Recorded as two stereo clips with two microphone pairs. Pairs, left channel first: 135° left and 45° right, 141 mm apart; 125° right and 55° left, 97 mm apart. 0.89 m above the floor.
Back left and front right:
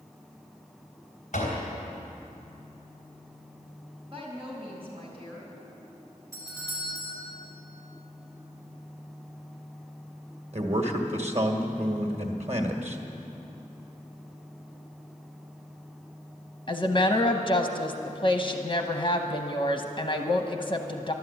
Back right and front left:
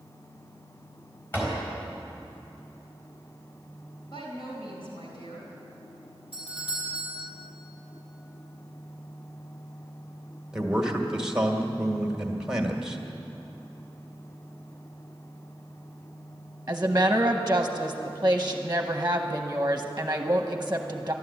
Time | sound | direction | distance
1.3 | a door slam | 165° left | 4 m
4.1 | a woman speaking | 95° right | 4 m
6.3 | a doorbell | 115° right | 3.5 m
10.5 | a man speaking | 25° right | 1.6 m
16.7 | a woman speaking | 110° left | 0.9 m